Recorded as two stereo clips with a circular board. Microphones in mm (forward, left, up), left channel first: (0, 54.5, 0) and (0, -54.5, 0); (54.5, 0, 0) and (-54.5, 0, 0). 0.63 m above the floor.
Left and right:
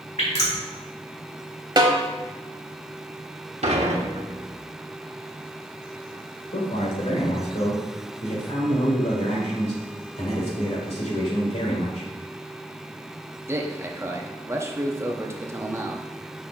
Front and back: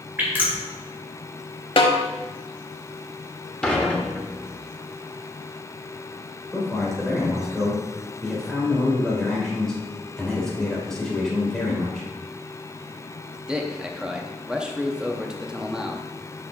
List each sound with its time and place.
0.2 s dripping: 105° left, 1.8 m
1.8 s a snare drum: 40° right, 0.9 m
3.6 s dishes clattering: 80° right, 1.1 m
6.5 s a man speaking: 85° left, 2.5 m
13.5 s a man speaking: 110° right, 0.7 m